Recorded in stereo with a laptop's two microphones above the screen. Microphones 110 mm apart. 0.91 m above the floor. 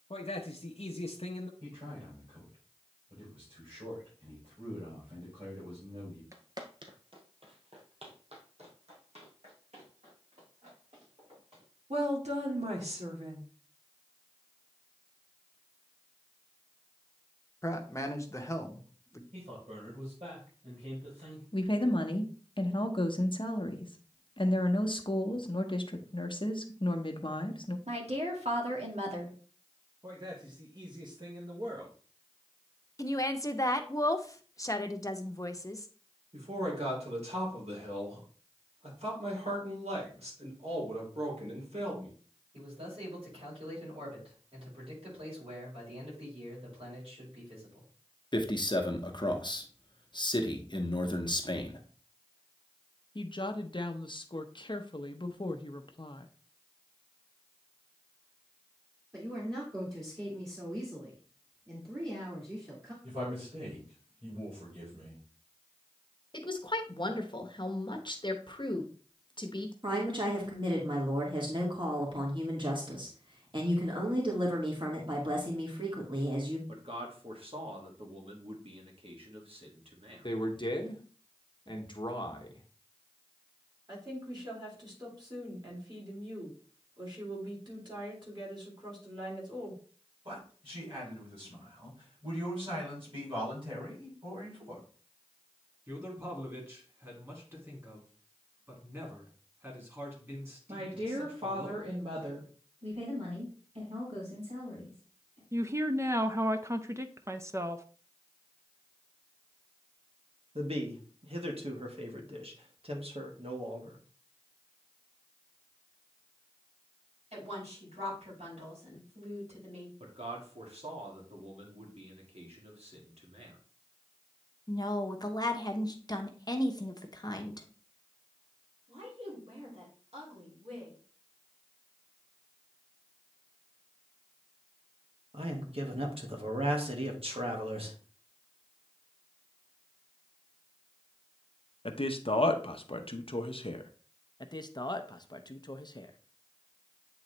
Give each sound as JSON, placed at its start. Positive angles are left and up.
{"t": 0.1, "sound": "a man speaking", "side_deg": 65, "distance_m": 0.7}
{"t": 1.6, "sound": "a man speaking", "side_deg": -50, "distance_m": 5.0}
{"t": 6.3, "sound": "footsteps", "side_deg": -25, "distance_m": 1.0}
{"t": 11.9, "sound": "a woman speaking", "side_deg": -80, "distance_m": 1.7}
{"t": 17.6, "sound": "a man speaking", "side_deg": 25, "distance_m": 0.8}
{"t": 19.3, "sound": "a man speaking", "side_deg": -85, "distance_m": 3.5}
{"t": 21.5, "sound": "a woman speaking", "side_deg": 50, "distance_m": 0.9}
{"t": 27.9, "sound": "a woman speaking", "side_deg": -75, "distance_m": 1.8}
{"t": 30.0, "sound": "a man speaking", "side_deg": -40, "distance_m": 1.3}
{"t": 33.0, "sound": "a woman speaking", "side_deg": 30, "distance_m": 0.8}
{"t": 36.3, "sound": "a man speaking", "side_deg": -75, "distance_m": 3.0}
{"t": 42.5, "sound": "a man speaking", "side_deg": -60, "distance_m": 4.5}
{"t": 48.3, "sound": "a man speaking", "side_deg": 45, "distance_m": 1.0}
{"t": 53.1, "sound": "a woman speaking", "side_deg": 45, "distance_m": 0.6}
{"t": 59.1, "sound": "a woman speaking", "side_deg": -35, "distance_m": 1.6}
{"t": 63.0, "sound": "a man speaking", "side_deg": -55, "distance_m": 4.0}
{"t": 66.3, "sound": "a woman speaking", "side_deg": 45, "distance_m": 0.9}
{"t": 69.8, "sound": "a woman speaking", "side_deg": -45, "distance_m": 2.0}
{"t": 76.7, "sound": "a man speaking", "side_deg": -60, "distance_m": 1.2}
{"t": 80.2, "sound": "a man speaking", "side_deg": 45, "distance_m": 1.2}
{"t": 83.9, "sound": "a woman speaking", "side_deg": -40, "distance_m": 2.5}
{"t": 90.2, "sound": "a man speaking", "side_deg": -50, "distance_m": 5.0}
{"t": 95.9, "sound": "a man speaking", "side_deg": -20, "distance_m": 2.0}
{"t": 100.7, "sound": "a woman speaking", "side_deg": -55, "distance_m": 1.5}
{"t": 102.8, "sound": "a woman speaking", "side_deg": -70, "distance_m": 3.5}
{"t": 105.5, "sound": "a woman speaking", "side_deg": -25, "distance_m": 0.6}
{"t": 110.5, "sound": "a man speaking", "side_deg": -60, "distance_m": 1.4}
{"t": 117.3, "sound": "a woman speaking", "side_deg": -75, "distance_m": 4.0}
{"t": 120.0, "sound": "a man speaking", "side_deg": -65, "distance_m": 1.8}
{"t": 124.7, "sound": "a woman speaking", "side_deg": 35, "distance_m": 0.8}
{"t": 128.9, "sound": "a woman speaking", "side_deg": -70, "distance_m": 3.0}
{"t": 135.3, "sound": "a man speaking", "side_deg": -60, "distance_m": 1.3}
{"t": 141.8, "sound": "a man speaking", "side_deg": 55, "distance_m": 0.6}
{"t": 144.4, "sound": "a man speaking", "side_deg": 40, "distance_m": 0.6}